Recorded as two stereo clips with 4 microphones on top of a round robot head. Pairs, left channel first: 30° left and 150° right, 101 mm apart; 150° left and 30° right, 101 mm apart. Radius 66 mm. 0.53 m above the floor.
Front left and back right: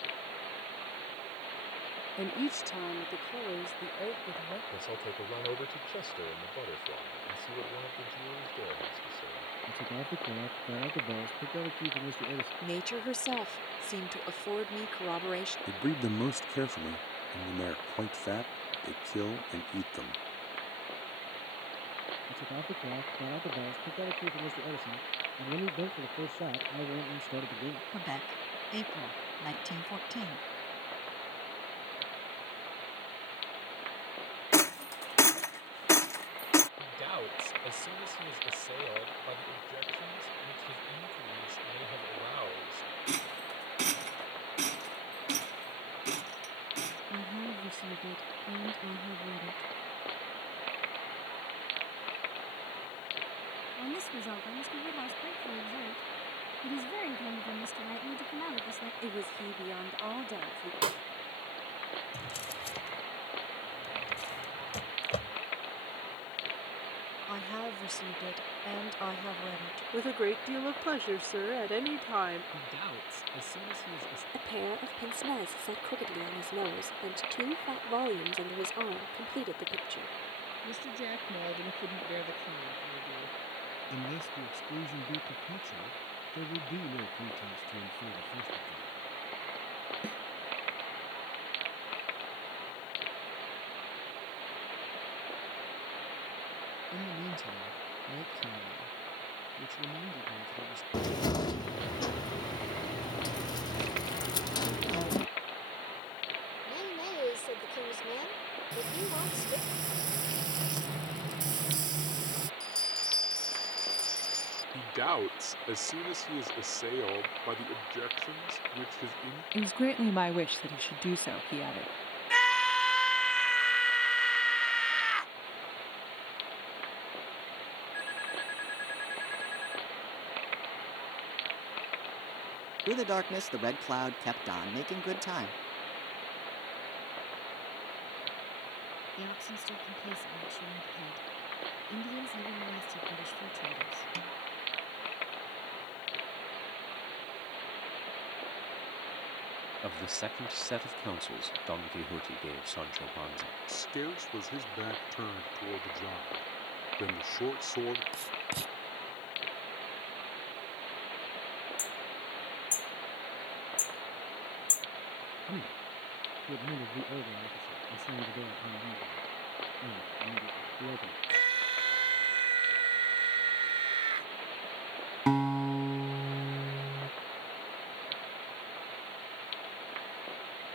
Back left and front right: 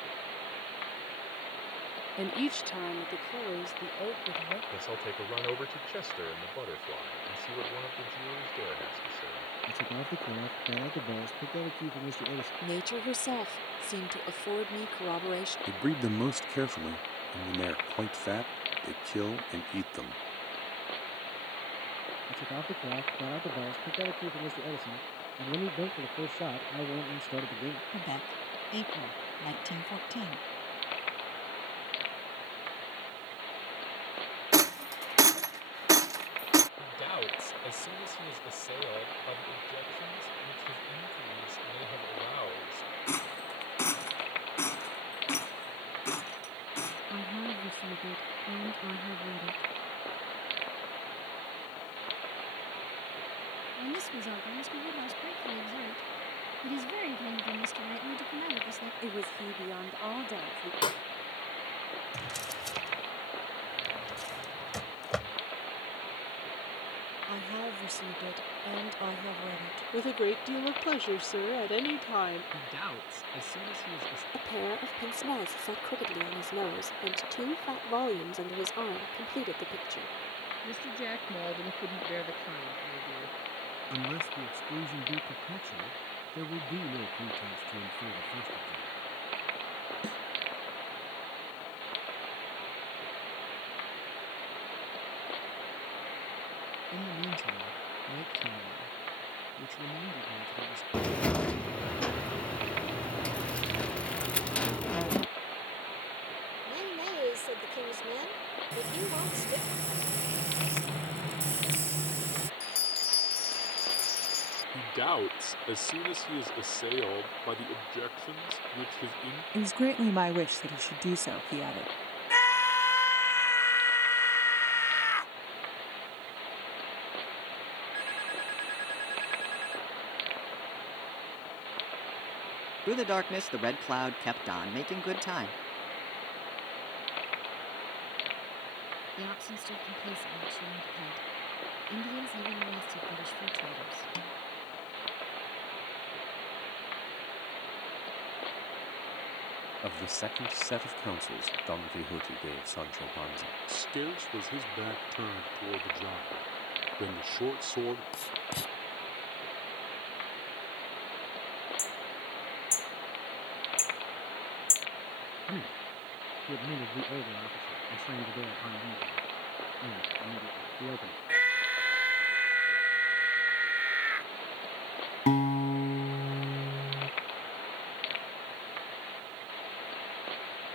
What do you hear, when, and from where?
2.2 s a woman speaking: 40° left; by 4.6 s 100° left
4.7 s a man speaking: 70° left
9.7 s a man speaking: 135° left
12.6 s a woman speaking: 110° left
15.7 s a man speaking: 50° left
22.3 s a man speaking: 120° right
27.9 s a woman speaking: 115° left
34.5 s a rattle: 10° right
36.8 s a man speaking: 175° left
43.1 s a rattle: 145° right
47.1 s a woman speaking: 105° right
53.8 s a woman speaking: 40° right
59.0 s a woman speaking: 90° right
60.8 s a pop: 175° right
62.1 s a drawer: 60° left
67.3 s a woman speaking: 55° right
69.9 s a woman speaking: 140° left
72.5 s a man speaking: 115° right
74.3 s a woman speaking: 170° right
80.6 s a woman speaking: 135° right
83.9 s a man speaking: 35° left
90.0 s a snare drum: 70° right
96.9 s a man speaking: 155° left
100.9 s a cupboard door: 70° left
106.7 s a woman speaking: 10° right
108.7 s frying: 100° right
112.6 s a bell: 115° left
114.7 s a man speaking: 165° left
119.5 s a woman speaking: 25° right
122.3 s a scream: 110° left
127.9 s a phone ringing: 40° right
132.9 s a man speaking: 110° right
139.2 s a woman speaking: 15° left
144.2 s a snare drum: 170° right
149.8 s a man speaking: 135° left
153.7 s a man speaking: 15° right
158.1 s writing: straight behind
161.8 s hammering: 80° left
165.5 s a man speaking: 130° right
171.3 s a scream: 110° right
175.3 s a guitar: 125° left